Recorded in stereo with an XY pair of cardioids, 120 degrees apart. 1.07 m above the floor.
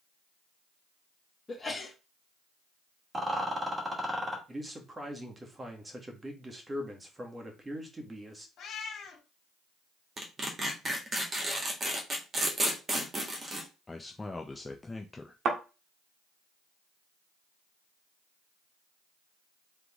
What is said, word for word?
It is surprising to find such a big disturbance from what appears to be a... I smiled as I thanked her.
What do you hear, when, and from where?
1.5 s a sneeze: 20° left, 2 m
3.1 s a rattle: 20° right, 2.5 m
4.5 s a man speaking: 15° right, 1.6 m
8.6 s a cat meowing: 65° left, 1.9 m
10.2 s tearing paper: 25° right, 1.8 m
13.9 s a man speaking: 15° left, 0.6 m
15.4 s a thud: 55° right, 1.2 m